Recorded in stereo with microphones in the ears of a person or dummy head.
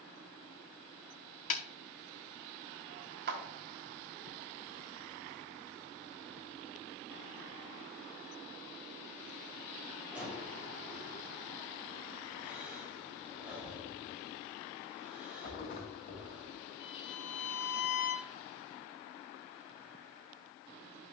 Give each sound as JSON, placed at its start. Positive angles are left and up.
{"t": 1.5, "sound": "a snare drum", "side_deg": 40, "distance_m": 0.8}
{"t": 3.3, "sound": "a clap", "side_deg": -50, "distance_m": 1.3}
{"t": 10.2, "sound": "breathing", "side_deg": -5, "distance_m": 3.0}
{"t": 15.4, "sound": "a thud", "side_deg": 50, "distance_m": 2.5}
{"t": 16.8, "sound": "a violin", "side_deg": 60, "distance_m": 1.7}